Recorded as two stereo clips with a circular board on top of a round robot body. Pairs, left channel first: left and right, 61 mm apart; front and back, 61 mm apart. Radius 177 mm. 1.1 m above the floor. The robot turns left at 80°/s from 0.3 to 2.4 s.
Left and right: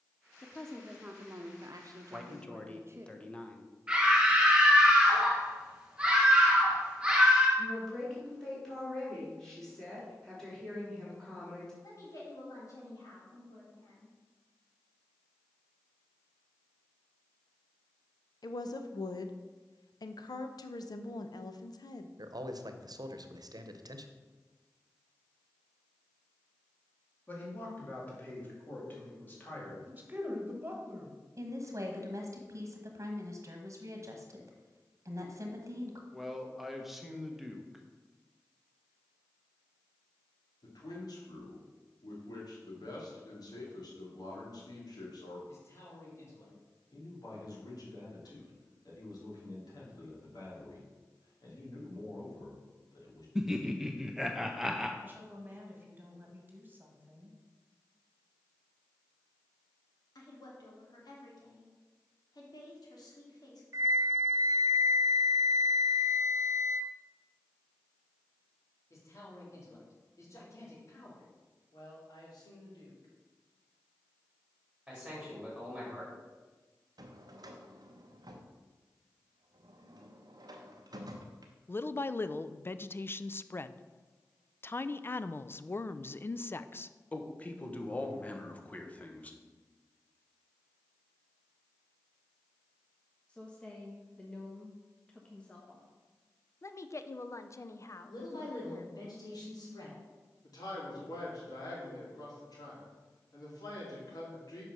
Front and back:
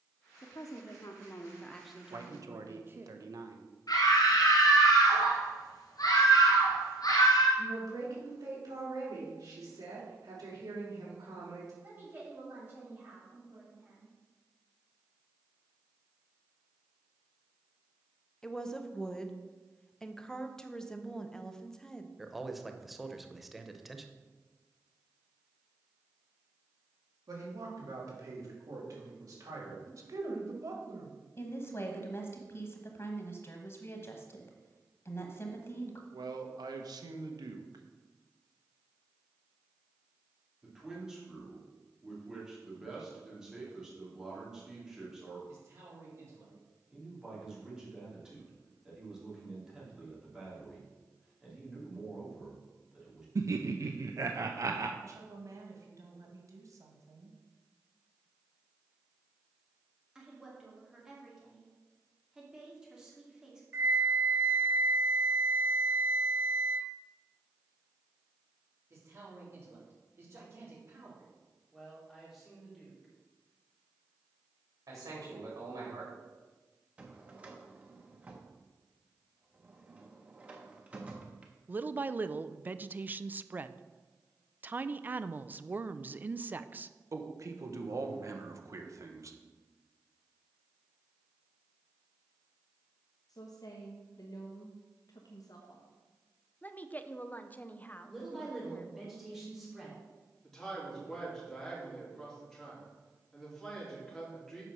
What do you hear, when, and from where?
0.4 s a woman speaking: 30° left, 1.0 m; by 3.1 s 130° right, 1.0 m
2.1 s a man speaking: 175° right, 1.3 m; by 3.7 s 165° left, 1.3 m
3.9 s a scream: 20° right, 2 m
7.6 s a woman speaking: 175° left, 4.5 m
11.8 s a woman speaking: 120° left, 4.5 m
18.4 s a woman speaking: 80° left, 0.8 m
22.2 s a man speaking: 90° right, 0.9 m
27.3 s a man speaking: 150° left, 3 m
29.9 s a man speaking: 155° right, 2 m
31.4 s a woman speaking: 45° right, 1.2 m
36.1 s a man speaking: 175° right, 1.2 m
40.6 s a man speaking: 100° left, 3 m
45.5 s a man speaking: 135° left, 3.5 m
46.9 s a man speaking: 100° left, 3 m
53.4 s laughter: 170° right, 0.7 m
55.0 s a woman speaking: 150° right, 2 m
60.1 s a woman speaking: 100° left, 2.5 m
63.7 s a flute: 130° right, 0.5 m
68.9 s a man speaking: 130° left, 3 m
71.7 s a man speaking: 95° left, 3.5 m
74.9 s a man speaking: 170° right, 4.5 m
77.0 s a drawer: 110° right, 0.5 m
81.7 s a woman speaking: 130° left, 0.6 m
87.1 s a man speaking: 155° left, 1.4 m
93.3 s a woman speaking: 15° left, 1.1 m
96.6 s a woman speaking: 60° left, 0.8 m
98.1 s a woman speaking: 95° left, 4 m
100.4 s a man speaking: 85° left, 3.5 m